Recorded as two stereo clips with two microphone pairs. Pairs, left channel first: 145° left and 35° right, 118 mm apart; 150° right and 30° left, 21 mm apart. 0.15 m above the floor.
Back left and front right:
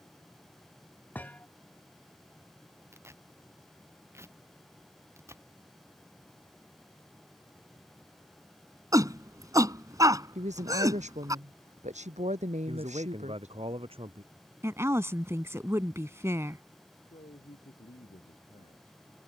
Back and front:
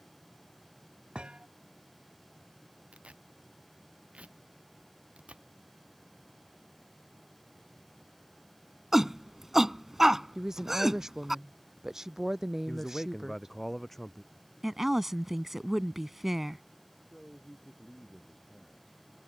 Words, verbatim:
He was an Irish woman, but she bore the name of Schubert. He was awakened Schubert. by the call of a trumpet. And Allison thinks it wouldn't be fair.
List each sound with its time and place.
1.1 s a thud: 70° left
2.9 s tearing paper: 35° left
8.9 s a shout: 25° right
10.3 s a woman speaking: 35° right
12.7 s a man speaking: 70° right
14.6 s a woman speaking: 25° right
17.1 s a man speaking: 145° left